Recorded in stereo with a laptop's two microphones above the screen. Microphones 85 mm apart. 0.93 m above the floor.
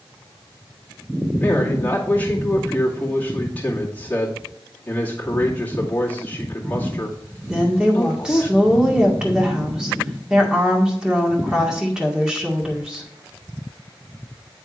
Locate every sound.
1.4 s a man speaking: 20° left (ahead or behind), 2 m
7.5 s a woman speaking: 10° right (ahead or behind), 2.0 m